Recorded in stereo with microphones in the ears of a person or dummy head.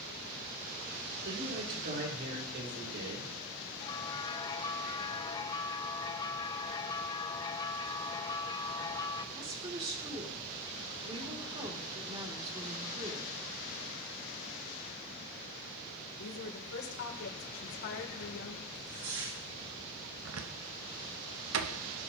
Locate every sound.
1.2 s a man speaking: 60° right (ahead or behind), 6 m
3.8 s a bell: 25° left (ahead or behind), 0.8 m
9.3 s a woman speaking: 25° right (ahead or behind), 3.5 m
16.2 s a woman speaking: 70° left (ahead or behind), 3.5 m
18.7 s tearing paper: 80° right, 7.5 m
20.2 s a cupboard door: 80° right, 0.9 m